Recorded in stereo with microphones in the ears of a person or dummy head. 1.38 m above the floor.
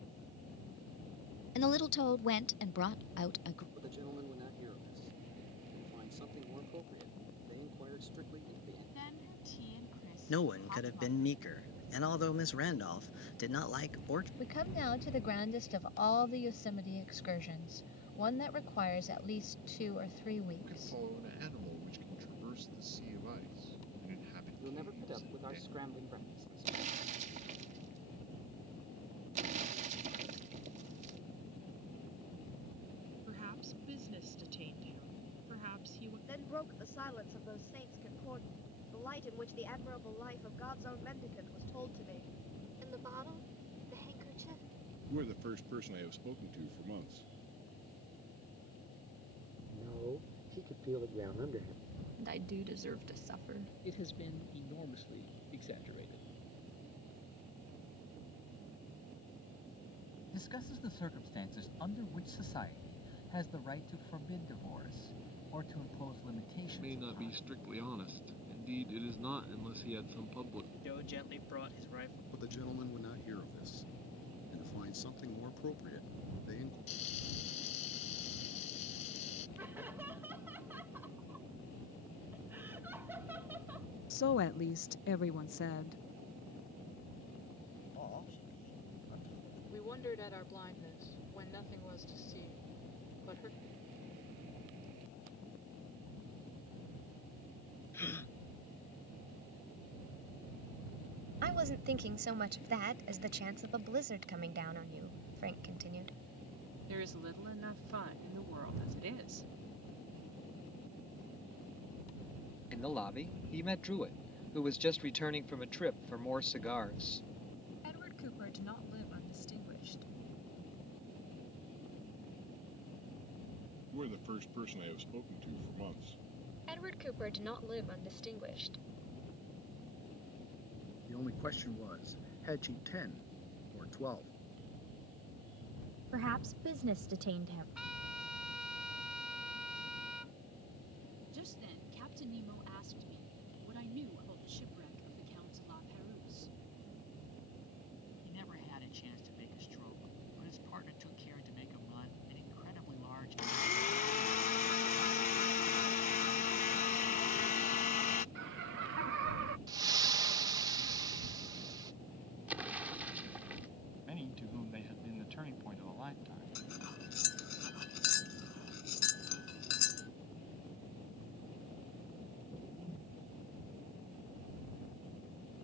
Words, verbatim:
And the little toad went and brought out a gr- But the gentlemen would not hear of this. To find something more appropriate, they inquired strictly into the... Then T and Chris... No one could have been meeker, and although Miss Randolph did not like or... We come now to the grandest of all the Yosemite excursions, one that requires at least two or three weeks. We follow an animal which can traverse the sea of ice and inhabit... You'll never put up with our scrambling breakfasts. Perhaps business detained him. Perhaps he would... Then broke the silence of those saints concordant, the light in which the admirable life of God's own mendicant was told to me. And the bottle? The handkerchief? You are the first person I have spoken to for months. No, he could feel the ground under him. And I do deserve to suffer. It has been enormously exaggerated. Discusses the circumstances under which society has the right to forbid divorce or to impose limitations. It may not be strictly honest. Indeed, it is not unless he had some public... Joe gently brought his rifle. But the gentlemen would not hear of this. And to find something more appropriate, they inquired... So at least everyone said. We wondered at our blindness when nothing was to see but her. I wasn't thinking so much of that as the chance of a blizzard coming down on you, Frank continued. There is little enough fun in the world as it is. In the lobby, he met Druid, who was just returning from a trip for more cigars. Edward Cooper did not live undistinguished. You are the first person I have spoken to for months. Edward Cooper did not live undistinguished. The only question was, had she ten or twelve? Perhaps business detained him. Just then, Captain Nemo asked me what I knew about the shipwreck of the Count La Perouse. He never had a chance to make a stroke, but his partner took care to make him run an incredibly large... Many to whom they had been the turning point of a lifetime.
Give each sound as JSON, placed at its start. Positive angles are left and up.
{"t": 1.6, "sound": "a woman speaking", "side_deg": 65}
{"t": 3.8, "sound": "a man speaking", "side_deg": -25}
{"t": 8.9, "sound": "a woman speaking", "side_deg": 75}
{"t": 10.3, "sound": "a man speaking", "side_deg": 65}
{"t": 14.4, "sound": "a woman speaking", "side_deg": 45}
{"t": 20.6, "sound": "a man speaking", "side_deg": -55}
{"t": 24.6, "sound": "a man speaking", "side_deg": -25}
{"t": 26.6, "sound": "an explosion", "side_deg": -40}
{"t": 33.3, "sound": "a woman speaking", "side_deg": -40}
{"t": 36.3, "sound": "a woman speaking", "side_deg": 10}
{"t": 42.8, "sound": "a woman speaking", "side_deg": -20}
{"t": 45.1, "sound": "a man speaking", "side_deg": -55}
{"t": 49.7, "sound": "a man speaking", "side_deg": -20}
{"t": 52.2, "sound": "a woman speaking", "side_deg": -50}
{"t": 53.8, "sound": "a man speaking", "side_deg": 35}
{"t": 60.3, "sound": "a man speaking", "side_deg": 25}
{"t": 66.7, "sound": "a man speaking", "side_deg": -10}
{"t": 70.8, "sound": "a man speaking", "side_deg": 65}
{"t": 72.3, "sound": "a man speaking", "side_deg": 65}
{"t": 76.9, "sound": "frying", "side_deg": 35}
{"t": 79.6, "sound": "laughter", "side_deg": -10}
{"t": 84.1, "sound": "a woman speaking", "side_deg": 60}
{"t": 87.8, "sound": "a man speaking", "side_deg": 45}
{"t": 89.7, "sound": "a woman speaking", "side_deg": 20}
{"t": 97.9, "sound": "a gasp", "side_deg": 15}
{"t": 101.4, "sound": "a woman speaking", "side_deg": -50}
{"t": 106.9, "sound": "a woman speaking", "side_deg": -80}
{"t": 112.7, "sound": "a man speaking", "side_deg": 5}
{"t": 117.8, "sound": "a woman speaking", "side_deg": 80}
{"t": 123.9, "sound": "a man speaking", "side_deg": -35}
{"t": 126.7, "sound": "a woman speaking", "side_deg": -5}
{"t": 131.1, "sound": "a man speaking", "side_deg": 15}
{"t": 136.1, "sound": "a woman speaking", "side_deg": -75}
{"t": 137.8, "sound": "a trumpet", "side_deg": -5}
{"t": 141.3, "sound": "a woman speaking", "side_deg": -75}
{"t": 148.2, "sound": "a man speaking", "side_deg": 75}
{"t": 153.4, "sound": "a blender", "side_deg": 45}
{"t": 158.3, "sound": "laughter", "side_deg": -65}
{"t": 159.7, "sound": "a splash", "side_deg": -20}
{"t": 162.5, "sound": "an explosion", "side_deg": -10}
{"t": 164.1, "sound": "a man speaking", "side_deg": -5}
{"t": 166.6, "sound": "cutlery clinking", "side_deg": 85}
{"t": 172.5, "sound": "a splash", "side_deg": -15}